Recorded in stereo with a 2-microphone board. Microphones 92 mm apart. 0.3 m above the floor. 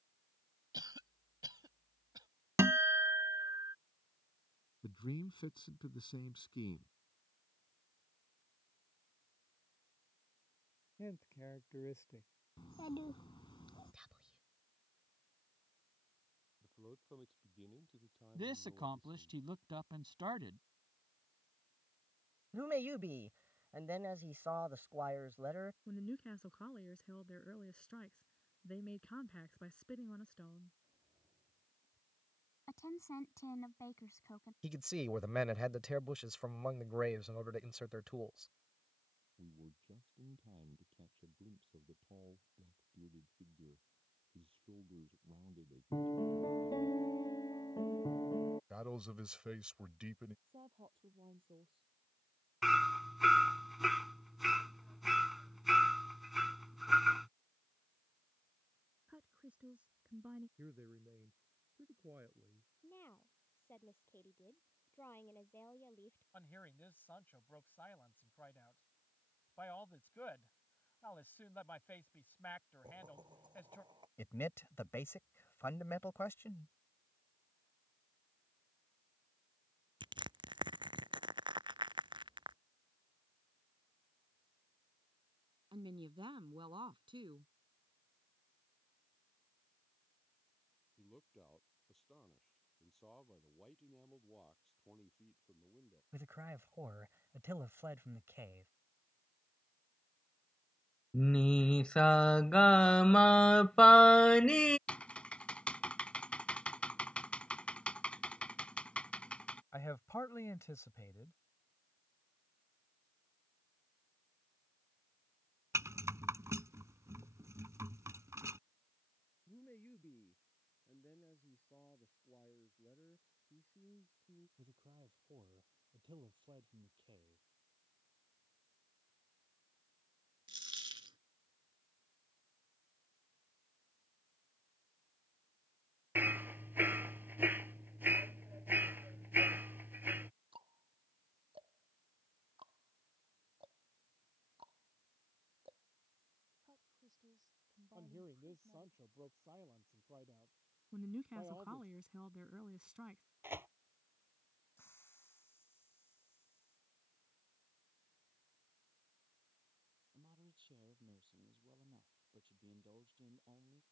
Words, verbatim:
The dream fits into the same scheme. Nth characteristic. W. The float from its beginning to the time. This accomplished, he looked up and started. Who may you be? And then as he saw the squire's letter. When the Newcastle colliers held their earliest strikes, they made compacts by spitting on a stone. A ten-cent tin of baker's cocoa. He could see where the men had had to tear bushes from among the graves in order to insert their tools. We were just in time to catch a glimpse of the tall, black-bearded figure, his shoulders rounded as he stood. Shadows of his face were deepening. Serve hot with wine sauce. Cut crystals, combining. Here they remained, pretty quietly. Now, said Miss Katydid, drawing an azalea leaf. On hearing this, Sancho broke silence and cried out, "By all that's good, I'll as soon let my face be smacked or handled as to..." Admit the basic, fundamental question. And many of them well off, too. He looked out, astonished, and saw by the white enameled walks twenty feet from the window. With a cry of horror, Attila fled from the cave. Ni sa ga ma pa ni. I have partly anticipated. Who may you be? And then as he saw the squire's letter, he seemed to... With a cry of horror, Attila fled from the cave. On hearing this, Sancho broke silence and cried out. When the Newcastle colliers held their earliest strikes. A moderate share of nursing is well enough, but should be indulged in only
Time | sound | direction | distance
0.7 | a cough | 45° right (ahead or behind) | ?
2.6 | a guitar | 30° right (ahead or behind) | ?
4.8 | a man speaking | 60° left (ahead or behind) | ?
11.0 | a man speaking | 30° left (ahead or behind) | ?
12.6 | a child speaking | 60° left (ahead or behind) | ?
13.9 | whispering | 10° right (ahead or behind) | ?
16.6 | a man speaking | centre (ahead or behind) | ?
18.4 | a man speaking | 60° right (ahead or behind) | ?
22.5 | a man speaking | 25° right (ahead or behind) | ?
25.9 | a woman speaking | 10° left (ahead or behind) | ?
30.8 | whispering | 50° right (ahead or behind) | ?
32.7 | a woman speaking | 35° left (ahead or behind) | ?
34.6 | a man speaking | 5° right (ahead or behind) | ?
39.4 | a man speaking | 80° right | ?
45.9 | a piano | 45° left (ahead or behind) | ?
48.7 | a man speaking | 10° right (ahead or behind) | ?
50.5 | a woman speaking | 75° right (ahead or behind) | ?
52.6 | hammering | centre (ahead or behind) | ?
59.1 | a woman speaking | 15° right (ahead or behind) | ?
60.6 | a man speaking | 25° right (ahead or behind) | ?
62.8 | a woman speaking | 25° left (ahead or behind) | ?
66.3 | a man speaking | 20° left (ahead or behind) | ?
72.8 | laughter | 55° right (ahead or behind) | ?
74.2 | a man speaking | 25° left (ahead or behind) | ?
80.0 | crushing | 60° right (ahead or behind) | ?
85.7 | a woman speaking | 65° right (ahead or behind) | ?
91.0 | a man speaking | 5° left (ahead or behind) | ?
96.1 | a man speaking | 25° right (ahead or behind) | ?
101.1 | singing | 10° left (ahead or behind) | ?
104.9 | typing on a keyboard | 10° left (ahead or behind) | ?
109.7 | a man speaking | 30° left (ahead or behind) | ?
115.7 | a rattle | 35° right (ahead or behind) | ?
119.5 | a man speaking | 20° left (ahead or behind) | ?
124.6 | a man speaking | 60° right (ahead or behind) | ?
130.5 | a dropped coin | 65° right (ahead or behind) | ?
136.2 | hammering | 20° right (ahead or behind) | ?
140.5 | ticking | 75° right (ahead or behind) | ?
146.6 | a woman speaking | 45° right (ahead or behind) | ?
147.9 | a man speaking | 30° right (ahead or behind) | ?
150.9 | a woman speaking | 10° right (ahead or behind) | ?
153.4 | tearing paper | 25° right (ahead or behind) | ?
154.8 | a hiss | 25° left (ahead or behind) | ?
160.1 | a man speaking | 60° right (ahead or behind) | ?